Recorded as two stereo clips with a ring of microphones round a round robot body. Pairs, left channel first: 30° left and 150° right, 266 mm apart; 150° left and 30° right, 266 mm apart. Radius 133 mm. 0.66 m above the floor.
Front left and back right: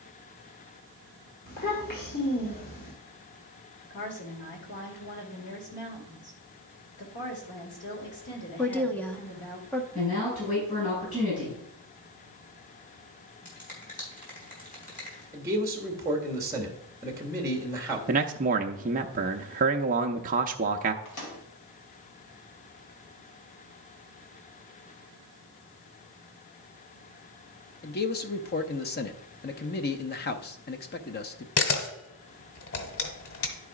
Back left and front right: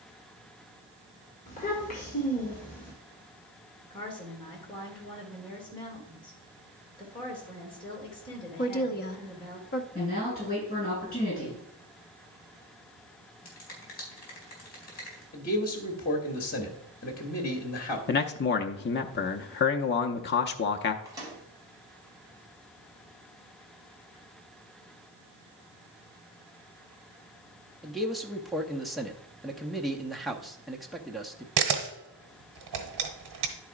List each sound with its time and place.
1.5 s a child speaking: 85° left, 1.5 m
3.9 s a woman speaking: 80° left, 2.5 m
8.6 s a woman speaking: 110° left, 1.0 m
9.9 s a woman speaking: 90° left, 5.5 m
13.4 s a finger snap: 90° left, 3.5 m
15.3 s a man speaking: 140° left, 1.3 m
18.1 s a man speaking: 170° left, 0.6 m
21.1 s a microwave: 45° left, 2.5 m
27.8 s a man speaking: 60° left, 0.7 m
31.6 s a camera shutter: 10° right, 1.3 m